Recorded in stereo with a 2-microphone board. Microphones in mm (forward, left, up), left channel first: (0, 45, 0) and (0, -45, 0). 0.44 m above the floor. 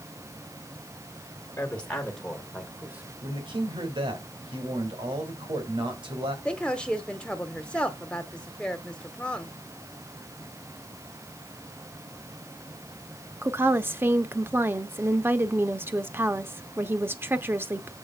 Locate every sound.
1.6 s a woman speaking: 20° left (ahead or behind), 2 m; by 3.1 s 25° right (ahead or behind), 2 m
3.2 s a man speaking: 65° right (ahead or behind), 2.5 m
6.5 s a woman speaking: 10° left (ahead or behind), 0.9 m
13.4 s a woman speaking: 25° right (ahead or behind), 0.7 m